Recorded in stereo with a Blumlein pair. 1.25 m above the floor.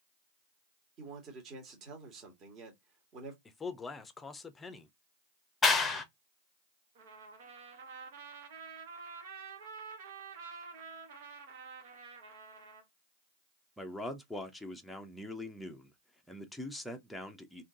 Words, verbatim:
He wanted a chance to tell her something, yet whenever... A full glass costs a penny. By Rod's watch, it was now nearly noon, and the two sat down to eat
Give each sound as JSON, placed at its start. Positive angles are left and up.
{"t": 1.0, "sound": "a man speaking", "azimuth_deg": -30, "distance_m": 1.7}
{"t": 3.5, "sound": "a man speaking", "azimuth_deg": 15, "distance_m": 0.8}
{"t": 5.6, "sound": "a clap", "azimuth_deg": 15, "distance_m": 0.8}
{"t": 7.0, "sound": "a trumpet", "azimuth_deg": -55, "distance_m": 1.1}
{"t": 13.8, "sound": "a man speaking", "azimuth_deg": 0, "distance_m": 0.7}